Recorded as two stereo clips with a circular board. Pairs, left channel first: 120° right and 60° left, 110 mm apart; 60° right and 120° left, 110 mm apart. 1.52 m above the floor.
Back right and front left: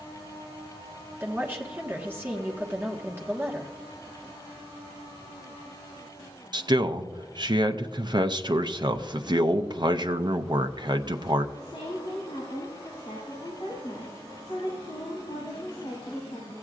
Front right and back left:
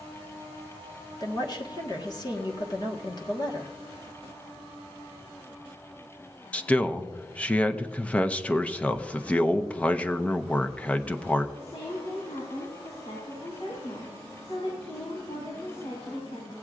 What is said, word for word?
Then what should hinder his seeing you put the note into the letter? Still, she had to confess to herself that the old pleasure in her work had departed.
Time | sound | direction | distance
1.2 | a woman speaking | 10° right | 1.4 m
6.5 | a man speaking | 15° left | 0.6 m
11.6 | a woman speaking | 75° right | 4 m